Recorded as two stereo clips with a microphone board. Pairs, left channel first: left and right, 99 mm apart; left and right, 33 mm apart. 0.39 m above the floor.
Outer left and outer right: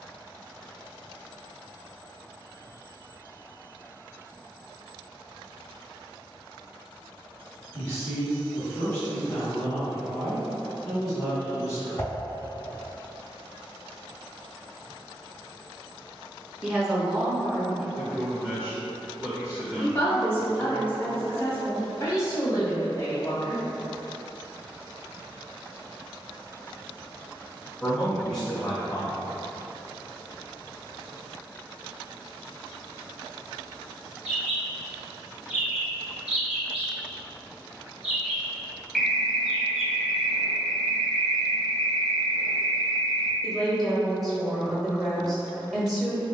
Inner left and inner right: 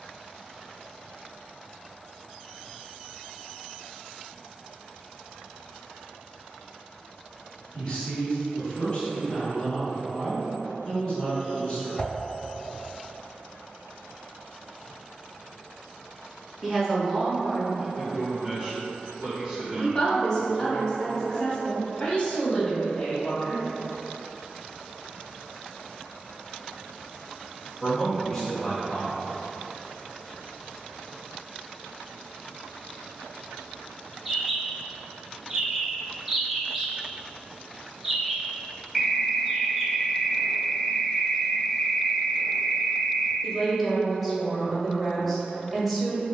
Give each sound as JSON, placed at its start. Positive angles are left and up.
{"t": 7.7, "sound": "a man speaking", "side_deg": 15, "distance_m": 2.0}
{"t": 12.0, "sound": "a whoosh", "side_deg": 30, "distance_m": 1.9}
{"t": 16.6, "sound": "a woman speaking", "side_deg": -10, "distance_m": 1.1}
{"t": 17.9, "sound": "a man speaking", "side_deg": -15, "distance_m": 0.9}
{"t": 19.8, "sound": "a woman speaking", "side_deg": 20, "distance_m": 1.0}
{"t": 22.0, "sound": "a woman speaking", "side_deg": 30, "distance_m": 1.6}
{"t": 27.8, "sound": "a man speaking", "side_deg": 5, "distance_m": 1.4}
{"t": 34.2, "sound": "a bird", "side_deg": -15, "distance_m": 0.9}
{"t": 39.0, "sound": "an alarm", "side_deg": 5, "distance_m": 0.5}
{"t": 43.4, "sound": "a woman speaking", "side_deg": -5, "distance_m": 1.0}